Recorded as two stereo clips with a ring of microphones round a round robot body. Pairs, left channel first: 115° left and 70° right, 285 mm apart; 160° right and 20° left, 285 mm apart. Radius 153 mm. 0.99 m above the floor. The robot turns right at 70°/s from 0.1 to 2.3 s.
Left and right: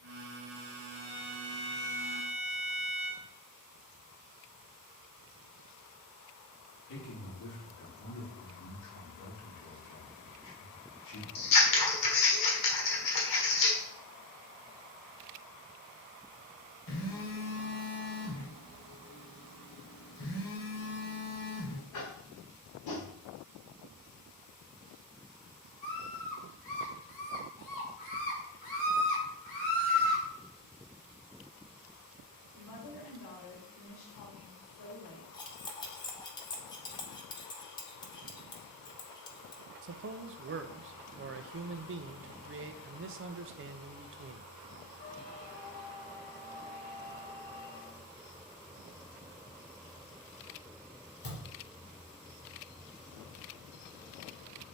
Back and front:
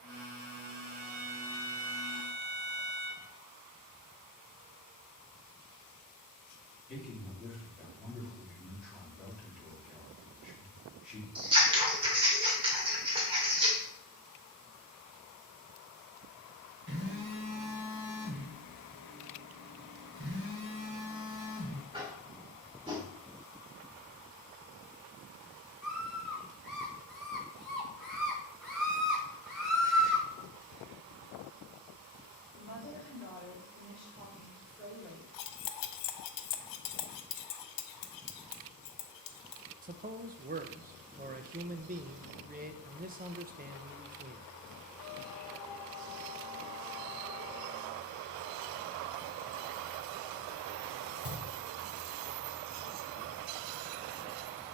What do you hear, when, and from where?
0.9 s a violin: 10° right, 3.5 m; by 3.2 s 90° left, 3.5 m
6.9 s a man speaking: 110° left, 3 m
11.3 s scissors: 95° left, 1.4 m
16.9 s a phone buzzing: 75° left, 2.5 m
21.9 s tapping: 95° left, 2 m
25.8 s a scream: 115° left, 3.5 m
32.5 s a woman speaking: 115° left, 3.5 m
35.3 s cutlery clinking: 170° right, 0.7 m
39.8 s a man speaking: 30° right, 0.6 m
45.0 s a squeak: 165° left, 1.4 m
51.2 s a thud: 95° left, 3.5 m